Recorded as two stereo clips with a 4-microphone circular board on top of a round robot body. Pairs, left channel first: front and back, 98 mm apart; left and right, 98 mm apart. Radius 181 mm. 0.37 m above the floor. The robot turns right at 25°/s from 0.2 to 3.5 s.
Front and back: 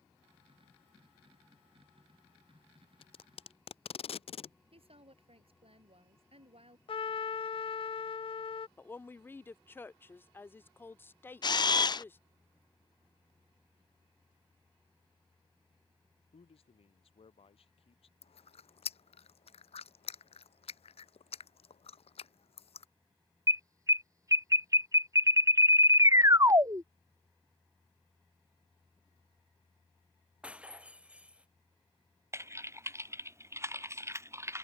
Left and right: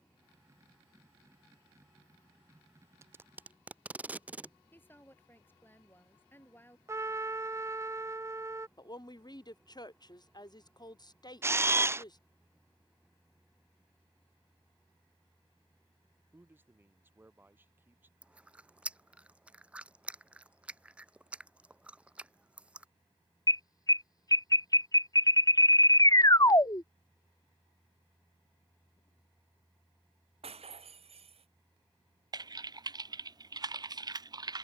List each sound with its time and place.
3.0 s tape being pulled: 25° right; by 4.6 s 15° right
4.7 s a woman speaking: 160° left
6.9 s a trumpet: 30° right
8.8 s a woman speaking: 60° left
11.4 s a camera shutter: 30° right
16.3 s a man speaking: 20° right
18.2 s chewing: 10° right
23.5 s an alarm: 130° left
30.4 s breaking glass: 100° right
32.3 s typing on a keyboard: 125° right